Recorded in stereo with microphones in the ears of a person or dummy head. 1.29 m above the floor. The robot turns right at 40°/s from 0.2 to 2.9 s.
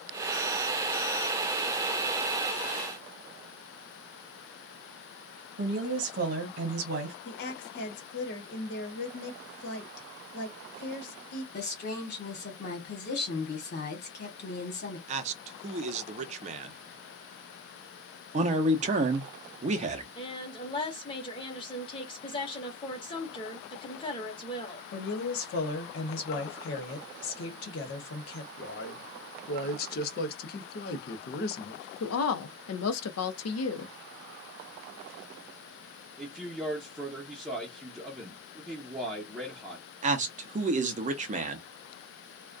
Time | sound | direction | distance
5.6 | a woman speaking | 50° right (ahead or behind) | 1.0 m
7.2 | a woman speaking | 65° left (ahead or behind) | 1.0 m
11.5 | a woman speaking | 55° left (ahead or behind) | 1.1 m
15.1 | a man speaking | 45° right (ahead or behind) | 0.6 m
18.3 | a man speaking | 30° right (ahead or behind) | 0.6 m
20.1 | a woman speaking | 30° left (ahead or behind) | 0.9 m
24.9 | a woman speaking | 65° left (ahead or behind) | 0.9 m
28.6 | a man speaking | 50° left (ahead or behind) | 0.6 m
32.0 | a woman speaking | 80° left | 0.5 m
36.2 | a man speaking | 10° right (ahead or behind) | 0.8 m
40.0 | a man speaking | 30° right (ahead or behind) | 0.5 m